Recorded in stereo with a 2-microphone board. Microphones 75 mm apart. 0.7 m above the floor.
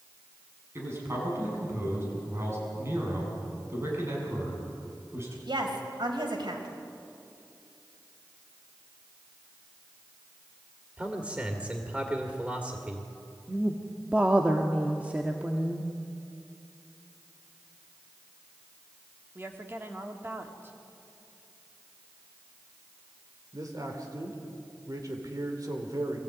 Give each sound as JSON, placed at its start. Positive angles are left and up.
{"t": 0.8, "sound": "a man speaking", "side_deg": -35, "distance_m": 7.5}
{"t": 5.5, "sound": "a woman speaking", "side_deg": -75, "distance_m": 3.5}
{"t": 11.0, "sound": "a man speaking", "side_deg": -20, "distance_m": 2.0}
{"t": 13.5, "sound": "a woman speaking", "side_deg": -15, "distance_m": 1.1}
{"t": 19.4, "sound": "a woman speaking", "side_deg": -30, "distance_m": 1.9}
{"t": 23.5, "sound": "a man speaking", "side_deg": -50, "distance_m": 3.0}